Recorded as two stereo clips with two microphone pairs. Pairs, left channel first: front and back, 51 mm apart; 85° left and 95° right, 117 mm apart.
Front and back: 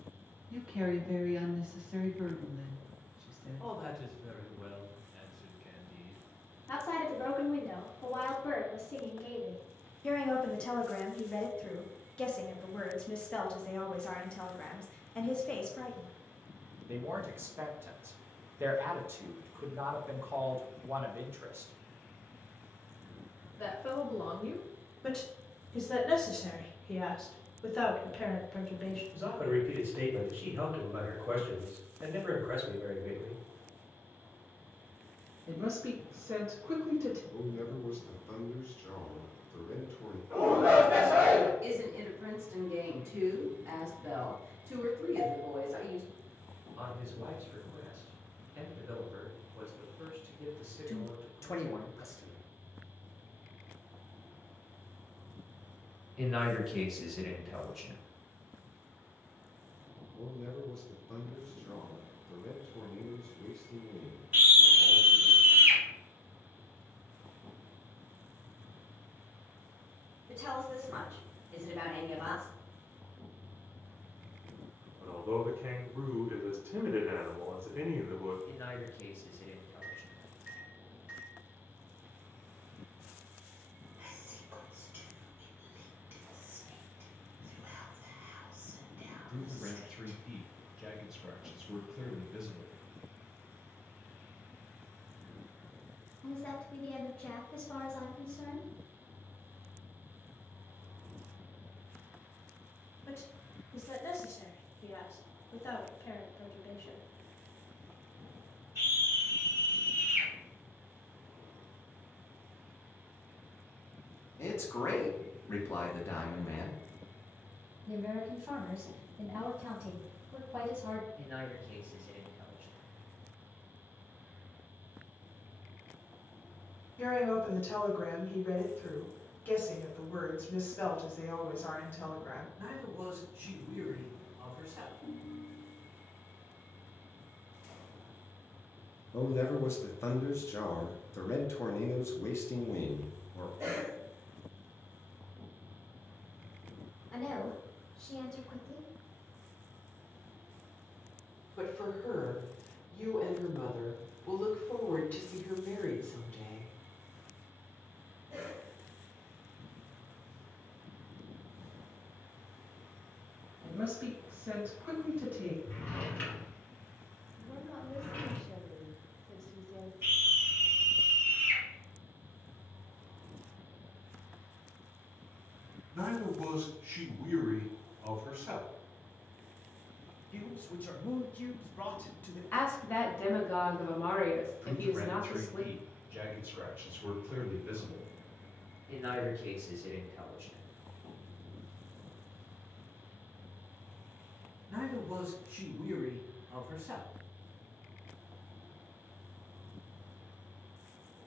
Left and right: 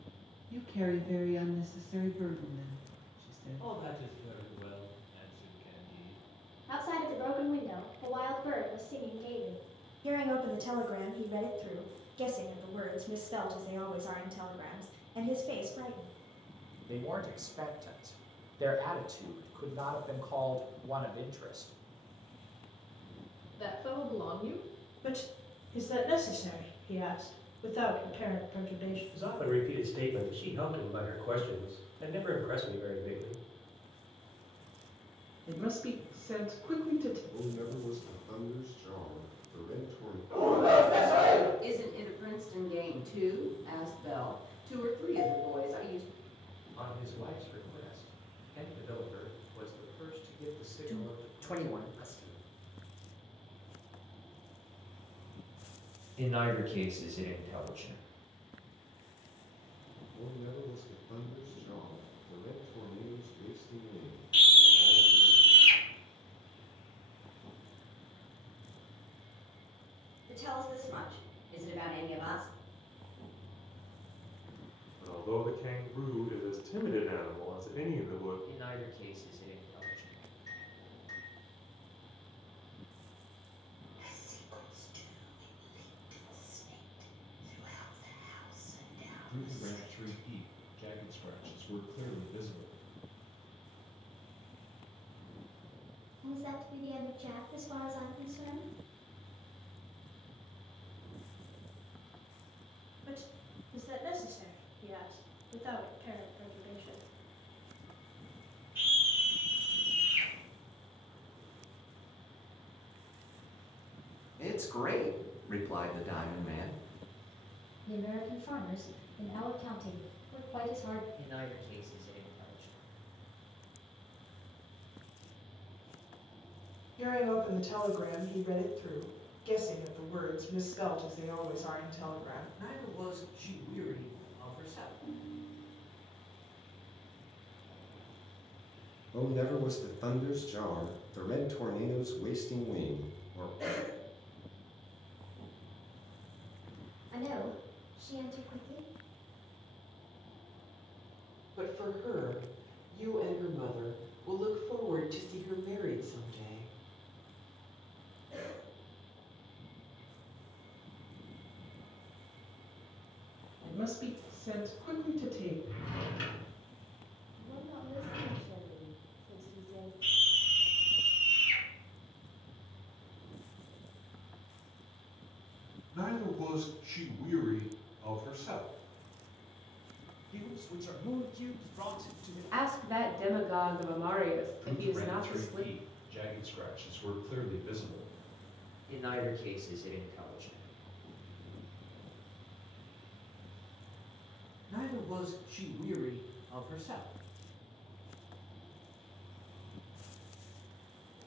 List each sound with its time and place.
0.5 s a woman speaking: 105° right, 1.0 m
3.6 s a man speaking: 90° left, 0.6 m
6.7 s a woman speaking: 25° left, 0.8 m
10.0 s a woman speaking: 65° right, 0.6 m
16.9 s a man speaking: 150° right, 0.5 m
23.6 s a woman speaking: 35° left, 1.0 m
25.0 s a woman speaking: 80° left, 0.6 m
29.1 s a man speaking: 135° right, 1.3 m
35.5 s a woman speaking: 170° right, 1.1 m
37.3 s a man speaking: 35° right, 0.9 m
40.3 s a shout: 145° right, 1.3 m
41.6 s a woman speaking: 155° right, 1.2 m
45.0 s a ringtone: 140° right, 0.8 m
46.8 s a man speaking: 150° left, 1.5 m
50.9 s a man speaking: 15° left, 0.5 m
56.2 s a man speaking: 95° right, 0.9 m
60.2 s a man speaking: 75° left, 0.5 m
64.3 s a scream: 130° left, 0.7 m
70.3 s a woman speaking: 125° right, 0.9 m
75.0 s a man speaking: 145° left, 0.7 m
78.5 s a man speaking: 35° left, 0.6 m
79.8 s a microwave: 125° left, 0.7 m
84.0 s whispering: 140° right, 1.2 m
89.3 s a man speaking: 110° left, 0.7 m
96.2 s a woman speaking: 60° right, 0.5 m
103.1 s a woman speaking: 25° right, 0.7 m
108.8 s a scream: 165° right, 1.3 m
114.4 s a man speaking: 20° left, 0.7 m
117.9 s a woman speaking: 130° left, 0.9 m
121.2 s a man speaking: 130° right, 1.2 m
127.0 s a woman speaking: 45° left, 1.0 m
132.6 s a man speaking: 160° left, 1.6 m
135.0 s a ringtone: 55° left, 0.8 m
139.1 s a man speaking: 30° left, 0.6 m
143.6 s a cough: 175° left, 1.2 m
147.1 s a woman speaking: 70° right, 0.8 m
151.6 s a woman speaking: 45° right, 1.0 m
158.3 s a cough: 170° right, 1.3 m
163.6 s a woman speaking: 125° right, 1.2 m
165.6 s a drawer: 45° left, 1.2 m
167.4 s a woman speaking: 75° right, 0.6 m
170.0 s a scream: 145° right, 1.6 m
175.9 s a man speaking: 160° right, 1.5 m
180.3 s a man speaking: 45° left, 0.6 m
182.5 s a woman speaking: 35° right, 0.7 m
184.6 s a man speaking: 145° right, 1.4 m
188.9 s a man speaking: 155° right, 1.2 m
194.7 s a man speaking: 145° right, 1.7 m